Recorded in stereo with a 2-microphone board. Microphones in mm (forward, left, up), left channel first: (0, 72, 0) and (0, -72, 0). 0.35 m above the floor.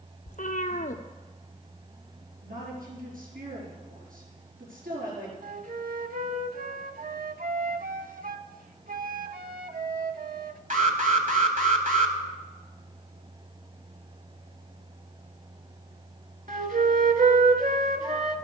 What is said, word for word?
Not a kindred spirit, of course, but still that like.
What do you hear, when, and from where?
0.3 s a cat meowing: 70° left (ahead or behind), 1.0 m
2.4 s a woman speaking: 80° right, 6 m
5.4 s a flute: 75° right (ahead or behind), 0.7 m
10.7 s an alarm: 65° right (ahead or behind), 1.2 m
16.5 s a flute: 75° right (ahead or behind), 1.0 m